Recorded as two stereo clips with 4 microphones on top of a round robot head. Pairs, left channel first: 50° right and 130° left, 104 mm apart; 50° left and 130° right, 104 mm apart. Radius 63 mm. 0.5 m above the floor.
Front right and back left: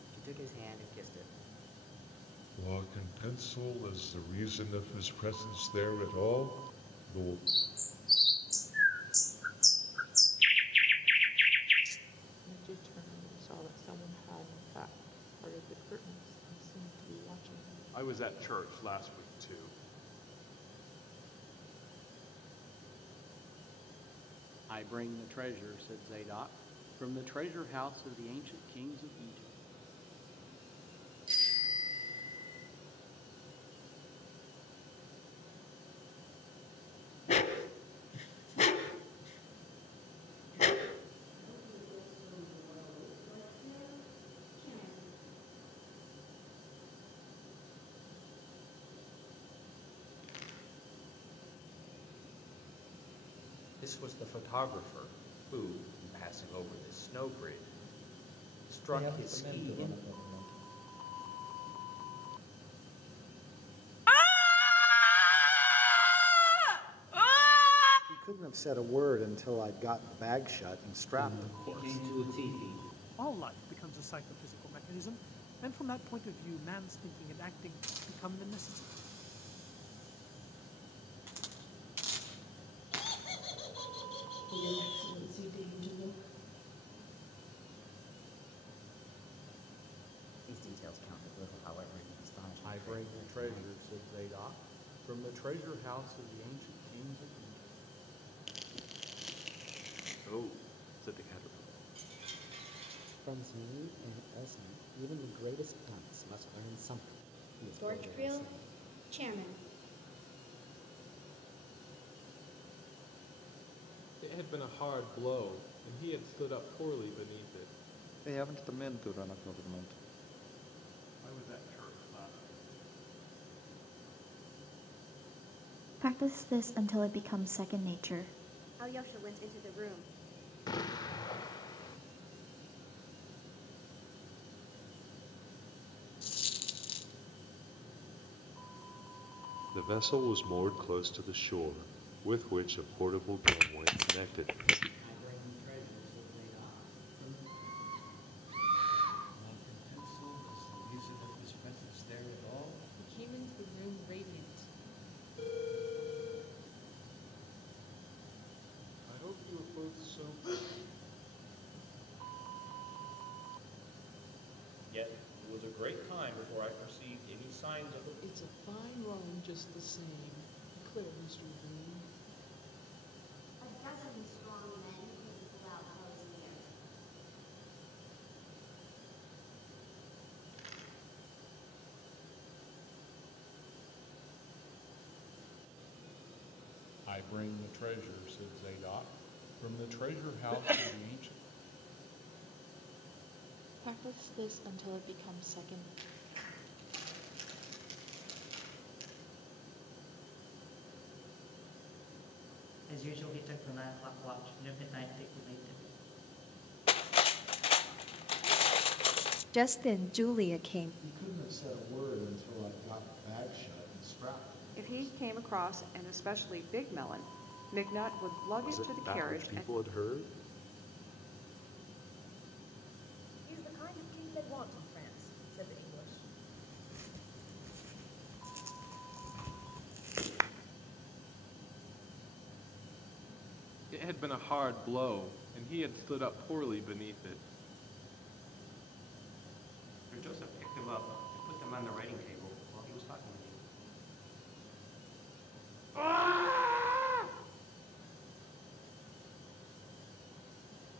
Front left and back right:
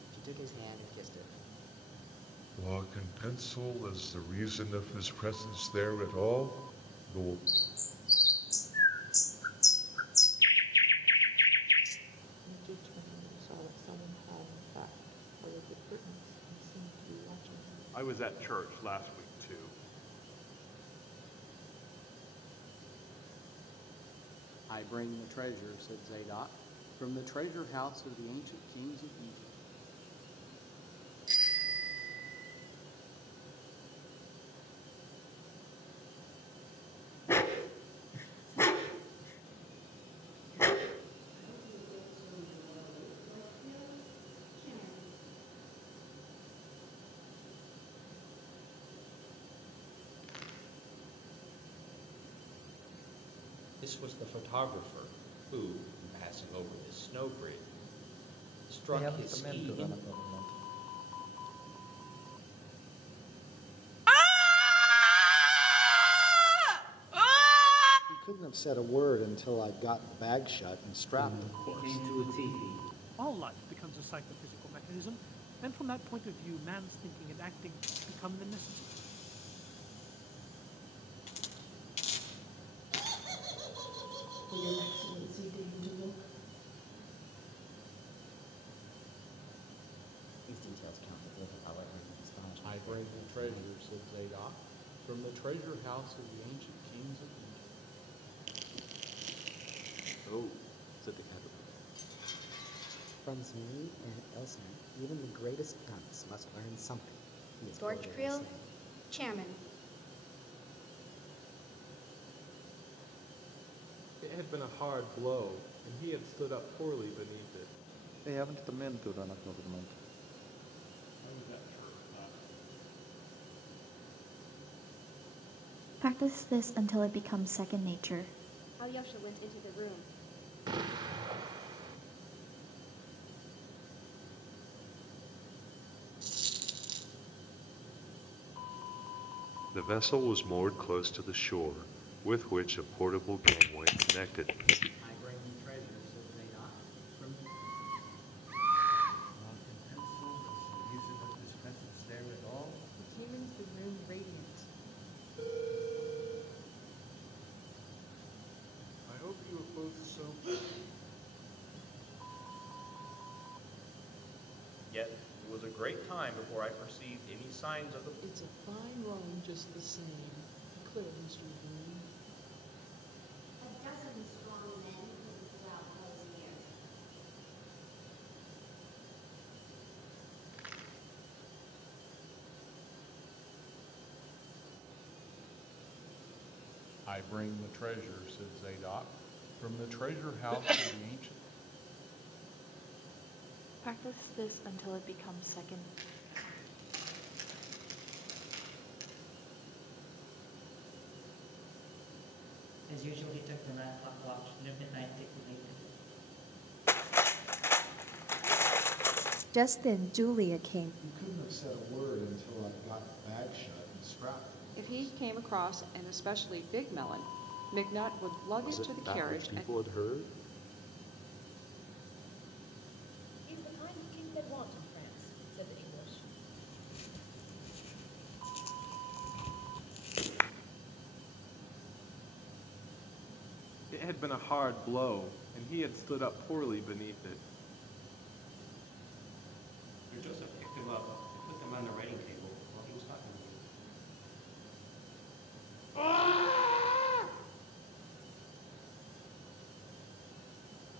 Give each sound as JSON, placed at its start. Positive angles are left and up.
{"t": 0.1, "sound": "a man speaking", "azimuth_deg": -165, "distance_m": 1.9}
{"t": 2.6, "sound": "a man speaking", "azimuth_deg": -40, "distance_m": 1.8}
{"t": 7.5, "sound": "a bird", "azimuth_deg": 40, "distance_m": 1.2}
{"t": 12.5, "sound": "a woman speaking", "azimuth_deg": -130, "distance_m": 1.3}
{"t": 17.9, "sound": "a man speaking", "azimuth_deg": -15, "distance_m": 1.9}
{"t": 24.7, "sound": "a man speaking", "azimuth_deg": 65, "distance_m": 1.3}
{"t": 31.3, "sound": "a bicycle bell", "azimuth_deg": 175, "distance_m": 8.0}
{"t": 37.3, "sound": "a dog barking", "azimuth_deg": -20, "distance_m": 1.8}
{"t": 41.3, "sound": "a man speaking", "azimuth_deg": -170, "distance_m": 7.0}
{"t": 43.2, "sound": "a woman speaking", "azimuth_deg": -105, "distance_m": 9.5}
{"t": 50.2, "sound": "a crack", "azimuth_deg": -35, "distance_m": 3.5}
{"t": 53.8, "sound": "a man speaking", "azimuth_deg": -105, "distance_m": 2.5}
{"t": 58.9, "sound": "a man speaking", "azimuth_deg": 130, "distance_m": 3.0}
{"t": 64.1, "sound": "a scream", "azimuth_deg": -70, "distance_m": 1.1}
{"t": 68.1, "sound": "a man speaking", "azimuth_deg": 75, "distance_m": 1.2}
{"t": 71.2, "sound": "a man speaking", "azimuth_deg": 165, "distance_m": 9.5}
{"t": 73.2, "sound": "a man speaking", "azimuth_deg": -75, "distance_m": 0.8}
{"t": 77.8, "sound": "a hiss", "azimuth_deg": 65, "distance_m": 5.0}
{"t": 82.9, "sound": "laughter", "azimuth_deg": -75, "distance_m": 4.5}
{"t": 84.5, "sound": "a woman speaking", "azimuth_deg": -65, "distance_m": 3.5}
{"t": 90.5, "sound": "a man speaking", "azimuth_deg": 15, "distance_m": 3.5}
{"t": 92.6, "sound": "a man speaking", "azimuth_deg": -170, "distance_m": 1.7}
{"t": 98.5, "sound": "tearing paper", "azimuth_deg": -140, "distance_m": 3.0}
{"t": 100.2, "sound": "a man speaking", "azimuth_deg": 15, "distance_m": 1.1}
{"t": 102.0, "sound": "a chime", "azimuth_deg": 100, "distance_m": 4.5}
{"t": 103.3, "sound": "a man speaking", "azimuth_deg": 105, "distance_m": 1.6}
{"t": 107.8, "sound": "a woman speaking", "azimuth_deg": 135, "distance_m": 2.5}
{"t": 114.2, "sound": "a man speaking", "azimuth_deg": -80, "distance_m": 1.4}
{"t": 118.2, "sound": "a man speaking", "azimuth_deg": -110, "distance_m": 1.2}
{"t": 121.2, "sound": "a man speaking", "azimuth_deg": 40, "distance_m": 4.0}
{"t": 126.0, "sound": "a woman speaking", "azimuth_deg": 180, "distance_m": 0.9}
{"t": 128.8, "sound": "a woman speaking", "azimuth_deg": 75, "distance_m": 1.4}
{"t": 130.7, "sound": "an explosion", "azimuth_deg": -90, "distance_m": 1.8}
{"t": 136.2, "sound": "a dropped coin", "azimuth_deg": -85, "distance_m": 1.4}
{"t": 139.7, "sound": "a man speaking", "azimuth_deg": 125, "distance_m": 1.3}
{"t": 143.4, "sound": "a pop", "azimuth_deg": 50, "distance_m": 0.5}
{"t": 145.0, "sound": "a man speaking", "azimuth_deg": 135, "distance_m": 5.5}
{"t": 147.5, "sound": "a scream", "azimuth_deg": 155, "distance_m": 3.0}
{"t": 149.3, "sound": "a man speaking", "azimuth_deg": -20, "distance_m": 4.0}
{"t": 153.0, "sound": "a woman speaking", "azimuth_deg": -15, "distance_m": 2.0}
{"t": 155.4, "sound": "a phone ringing", "azimuth_deg": -75, "distance_m": 7.0}
{"t": 159.1, "sound": "a man speaking", "azimuth_deg": 170, "distance_m": 2.5}
{"t": 160.4, "sound": "a sneeze", "azimuth_deg": -100, "distance_m": 6.5}
{"t": 164.9, "sound": "a man speaking", "azimuth_deg": 130, "distance_m": 3.0}
{"t": 168.2, "sound": "a woman speaking", "azimuth_deg": -85, "distance_m": 2.0}
{"t": 173.6, "sound": "a woman speaking", "azimuth_deg": -105, "distance_m": 7.0}
{"t": 180.5, "sound": "a crack", "azimuth_deg": 155, "distance_m": 7.5}
{"t": 187.1, "sound": "a man speaking", "azimuth_deg": -35, "distance_m": 2.5}
{"t": 190.5, "sound": "a sneeze", "azimuth_deg": 160, "distance_m": 1.3}
{"t": 193.8, "sound": "a woman speaking", "azimuth_deg": 115, "distance_m": 1.5}
{"t": 196.0, "sound": "a crack", "azimuth_deg": 175, "distance_m": 9.5}
{"t": 202.9, "sound": "a man speaking", "azimuth_deg": -130, "distance_m": 7.0}
{"t": 206.9, "sound": "cutlery clinking", "azimuth_deg": -20, "distance_m": 0.6}
{"t": 209.5, "sound": "a woman speaking", "azimuth_deg": -140, "distance_m": 0.7}
{"t": 211.0, "sound": "a man speaking", "azimuth_deg": 180, "distance_m": 5.0}
{"t": 214.8, "sound": "a woman speaking", "azimuth_deg": -170, "distance_m": 1.8}
{"t": 218.6, "sound": "a man speaking", "azimuth_deg": 10, "distance_m": 1.7}
{"t": 223.5, "sound": "a woman speaking", "azimuth_deg": 15, "distance_m": 3.0}
{"t": 226.5, "sound": "tearing paper", "azimuth_deg": 65, "distance_m": 3.0}
{"t": 230.4, "sound": "a clap", "azimuth_deg": 100, "distance_m": 0.6}
{"t": 233.9, "sound": "a man speaking", "azimuth_deg": 75, "distance_m": 1.3}
{"t": 240.1, "sound": "a man speaking", "azimuth_deg": -145, "distance_m": 5.5}
{"t": 245.9, "sound": "a scream", "azimuth_deg": 65, "distance_m": 2.5}